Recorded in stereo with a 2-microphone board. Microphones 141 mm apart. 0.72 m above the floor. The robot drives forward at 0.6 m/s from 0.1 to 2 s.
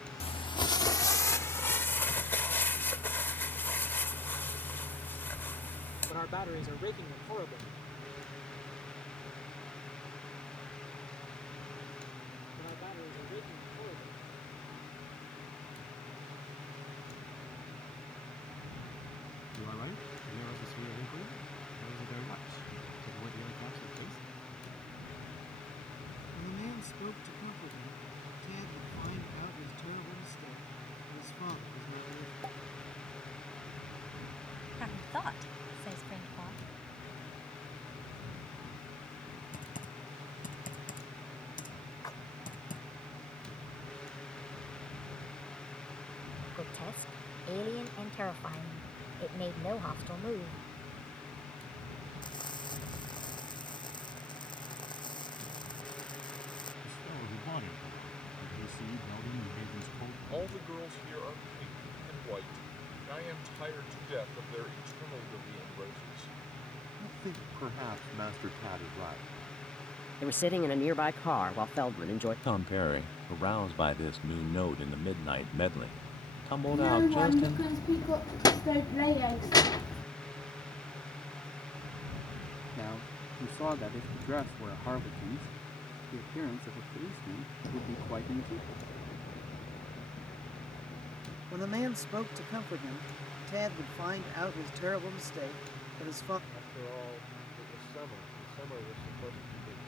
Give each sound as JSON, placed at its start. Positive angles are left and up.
{"t": 0.2, "sound": "crumpling", "side_deg": 45}
{"t": 6.1, "sound": "a man speaking", "side_deg": 30}
{"t": 12.6, "sound": "a man speaking", "side_deg": 55}
{"t": 19.6, "sound": "a man speaking", "side_deg": 25}
{"t": 26.4, "sound": "a man speaking", "side_deg": 60}
{"t": 32.4, "sound": "a pop", "side_deg": -25}
{"t": 34.8, "sound": "a woman speaking", "side_deg": 0}
{"t": 39.5, "sound": "typing on a keyboard", "side_deg": 75}
{"t": 42.0, "sound": "a splash", "side_deg": 30}
{"t": 46.5, "sound": "a woman speaking", "side_deg": 10}
{"t": 52.2, "sound": "frying", "side_deg": 30}
{"t": 56.8, "sound": "a man speaking", "side_deg": 70}
{"t": 60.3, "sound": "a man speaking", "side_deg": -5}
{"t": 67.0, "sound": "a man speaking", "side_deg": -30}
{"t": 70.2, "sound": "a man speaking", "side_deg": 15}
{"t": 72.5, "sound": "a man speaking", "side_deg": 40}
{"t": 76.7, "sound": "a child speaking", "side_deg": 25}
{"t": 82.8, "sound": "a man speaking", "side_deg": 15}
{"t": 87.6, "sound": "an explosion", "side_deg": 65}
{"t": 91.5, "sound": "a man speaking", "side_deg": -20}
{"t": 96.5, "sound": "a man speaking", "side_deg": 10}